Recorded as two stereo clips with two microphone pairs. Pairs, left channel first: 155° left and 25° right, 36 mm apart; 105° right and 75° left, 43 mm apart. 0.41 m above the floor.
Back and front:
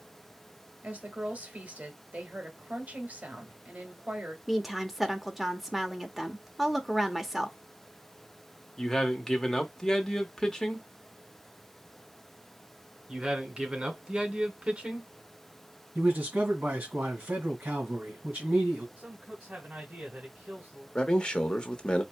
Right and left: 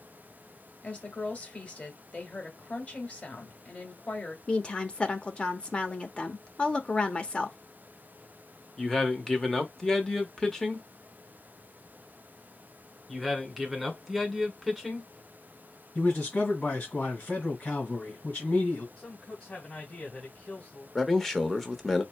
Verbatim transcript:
As the girls feasted, they heard a crunching sound and inquired. "Meantime," said Uncle John, smiling at them, "I'll look around myself." "You haven't given up the idea of pitching?" You haven't given up the idea of pitching? He was discovered by a squad of federal cavalry, which immediately... Some cooks have an idea that it kills the... Rubbing shoulders with men...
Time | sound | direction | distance
0.8 | a woman speaking | 55° right | 1.5 m
4.5 | a woman speaking | 95° right | 0.8 m
8.8 | a man speaking | 155° right | 1.0 m
13.1 | a man speaking | 20° right | 1.5 m
15.9 | a man speaking | 45° right | 2 m
19.0 | a man speaking | 35° right | 1.6 m
20.9 | a man speaking | 175° left | 0.9 m